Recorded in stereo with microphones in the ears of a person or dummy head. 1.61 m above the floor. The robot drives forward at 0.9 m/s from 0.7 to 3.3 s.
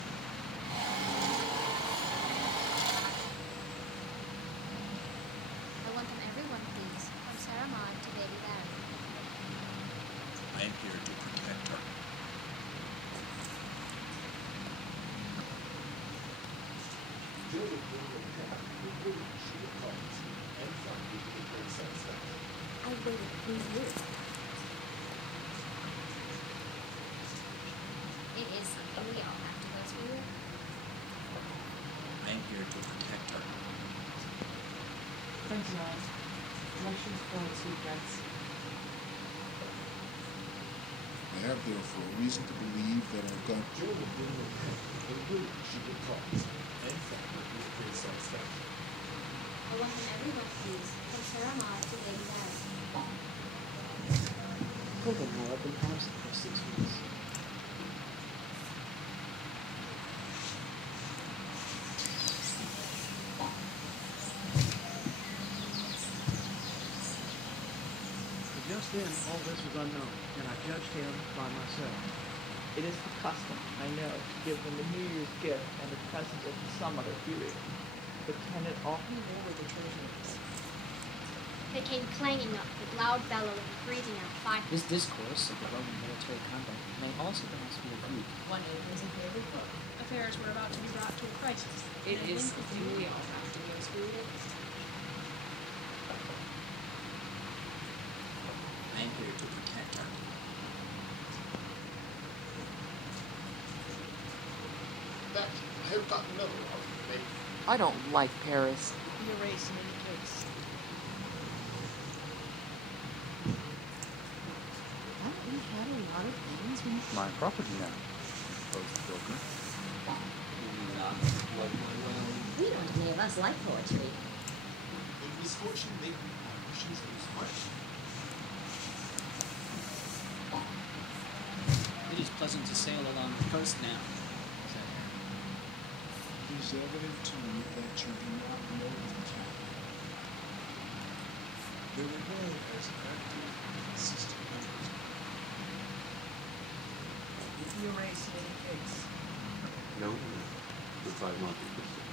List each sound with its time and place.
5.8 s a woman speaking: 65° right (ahead or behind), 0.8 m
10.5 s a man speaking: 75° left (ahead or behind), 1.4 m
17.5 s a man speaking: 50° right (ahead or behind), 4 m
22.8 s a woman speaking: 60° left (ahead or behind), 1.3 m
28.3 s a woman speaking: 80° left, 1.9 m
32.2 s a man speaking: 80° right, 1.8 m
35.5 s a woman speaking: 10° right (ahead or behind), 1.7 m
41.3 s a man speaking: 50° left (ahead or behind), 0.9 m
43.7 s a man speaking: 55° right (ahead or behind), 4 m
49.7 s a woman speaking: 80° left, 3.5 m
55.0 s a man speaking: 15° right (ahead or behind), 1.2 m
62.0 s a bird: 70° left (ahead or behind), 5.5 m
68.5 s a man speaking: centre (ahead or behind), 0.7 m
72.8 s a woman speaking: centre (ahead or behind), 0.8 m
79.1 s a woman speaking: 65° right (ahead or behind), 1.2 m
81.7 s a woman speaking: 5° right (ahead or behind), 2 m
84.7 s a man speaking: 25° left (ahead or behind), 1.2 m
88.4 s a woman speaking: 75° left (ahead or behind), 5.5 m
90.0 s a woman speaking: 70° left (ahead or behind), 1.6 m
92.0 s a woman speaking: 65° right (ahead or behind), 2 m
98.9 s a man speaking: 70° right (ahead or behind), 3.5 m
105.3 s a man speaking: 35° left (ahead or behind), 5.5 m
107.7 s a woman speaking: 20° right (ahead or behind), 0.5 m
109.0 s a man speaking: 50° left (ahead or behind), 0.5 m
115.2 s a woman speaking: 85° right, 0.8 m
117.1 s a man speaking: 15° left (ahead or behind), 0.6 m
120.6 s a man speaking: 35° right (ahead or behind), 4 m
122.5 s a woman speaking: 65° right (ahead or behind), 1.0 m
125.2 s a man speaking: 35° left (ahead or behind), 6 m
132.1 s a man speaking: 65° left (ahead or behind), 1.7 m
136.4 s a man speaking: 55° left (ahead or behind), 2 m
141.9 s a man speaking: 75° right (ahead or behind), 3 m
147.6 s a man speaking: 55° right (ahead or behind), 2 m
149.9 s a man speaking: 20° right (ahead or behind), 2.0 m